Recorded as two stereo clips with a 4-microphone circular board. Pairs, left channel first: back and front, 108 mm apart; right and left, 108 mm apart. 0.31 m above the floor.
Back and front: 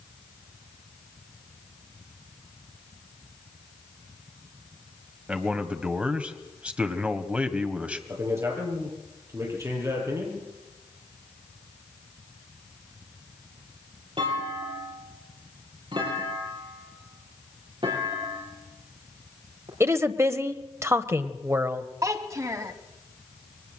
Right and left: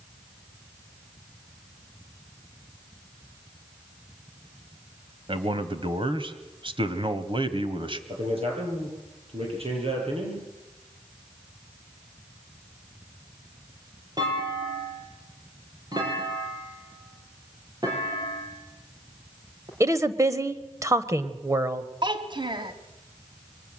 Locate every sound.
5.3 s a man speaking: 75° left, 1.7 m
8.1 s a man speaking: 65° left, 9.5 m
14.2 s a clunk: 35° left, 5.5 m
19.8 s a woman speaking: 50° left, 1.1 m
22.0 s a child speaking: 55° left, 2 m